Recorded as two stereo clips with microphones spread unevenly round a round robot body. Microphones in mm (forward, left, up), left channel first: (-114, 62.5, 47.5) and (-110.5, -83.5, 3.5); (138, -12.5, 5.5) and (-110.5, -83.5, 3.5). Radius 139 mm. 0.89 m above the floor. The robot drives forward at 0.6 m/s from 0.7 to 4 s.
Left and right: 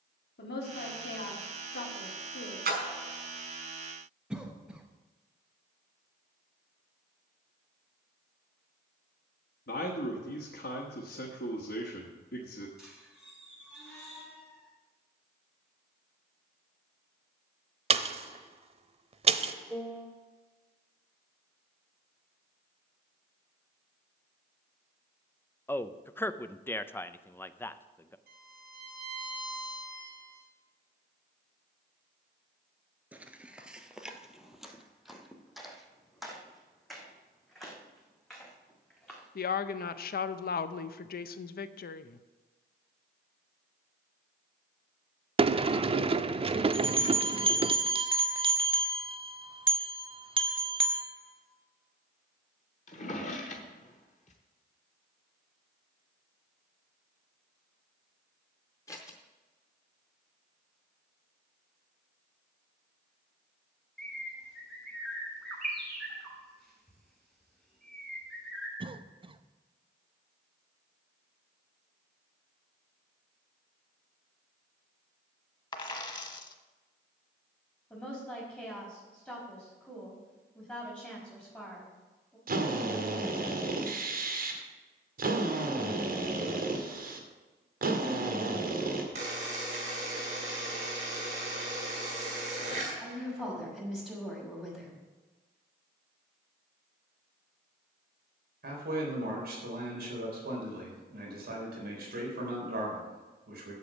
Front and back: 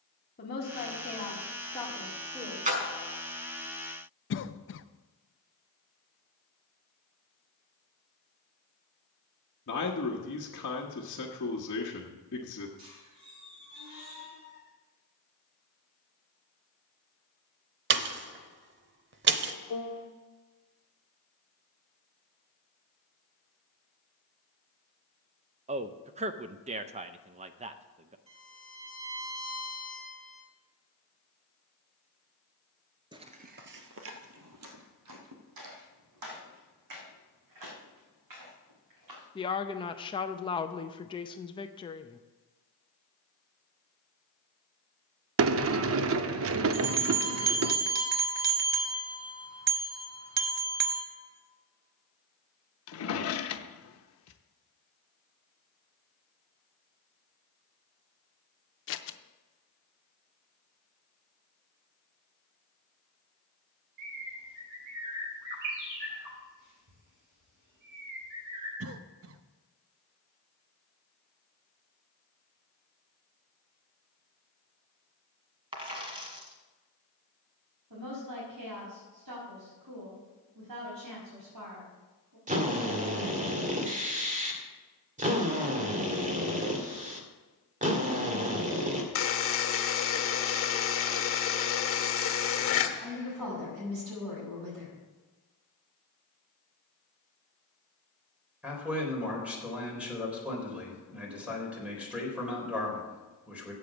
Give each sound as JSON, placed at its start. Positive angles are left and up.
{"t": 0.4, "sound": "a woman speaking", "azimuth_deg": 75, "distance_m": 2.5}
{"t": 2.6, "sound": "a splash", "azimuth_deg": -100, "distance_m": 5.0}
{"t": 4.3, "sound": "a cough", "azimuth_deg": -15, "distance_m": 0.7}
{"t": 9.7, "sound": "a man speaking", "azimuth_deg": 65, "distance_m": 1.1}
{"t": 12.8, "sound": "a squeak", "azimuth_deg": 180, "distance_m": 5.5}
{"t": 17.9, "sound": "a pop", "azimuth_deg": -140, "distance_m": 0.8}
{"t": 19.7, "sound": "a piano", "azimuth_deg": 5, "distance_m": 1.1}
{"t": 25.7, "sound": "a man speaking", "azimuth_deg": -170, "distance_m": 0.5}
{"t": 28.3, "sound": "a violin", "azimuth_deg": -95, "distance_m": 4.5}
{"t": 33.1, "sound": "footsteps", "azimuth_deg": 160, "distance_m": 0.9}
{"t": 39.4, "sound": "a woman speaking", "azimuth_deg": 85, "distance_m": 0.5}
{"t": 45.4, "sound": "a sliding door", "azimuth_deg": -150, "distance_m": 0.6}
{"t": 46.7, "sound": "a bell", "azimuth_deg": -140, "distance_m": 1.3}
{"t": 52.9, "sound": "a drawer", "azimuth_deg": 50, "distance_m": 0.8}
{"t": 58.9, "sound": "scissors", "azimuth_deg": 40, "distance_m": 0.6}
{"t": 64.0, "sound": "a bird", "azimuth_deg": 175, "distance_m": 6.5}
{"t": 68.8, "sound": "a cough", "azimuth_deg": -135, "distance_m": 0.8}
{"t": 75.7, "sound": "a dropped coin", "azimuth_deg": 130, "distance_m": 1.1}
{"t": 77.9, "sound": "a woman speaking", "azimuth_deg": 175, "distance_m": 4.5}
{"t": 82.5, "sound": "a drill", "azimuth_deg": -100, "distance_m": 1.9}
{"t": 89.2, "sound": "a buzzer", "azimuth_deg": -20, "distance_m": 1.5}
{"t": 93.0, "sound": "a woman speaking", "azimuth_deg": 180, "distance_m": 6.0}
{"t": 98.6, "sound": "a man speaking", "azimuth_deg": -80, "distance_m": 4.0}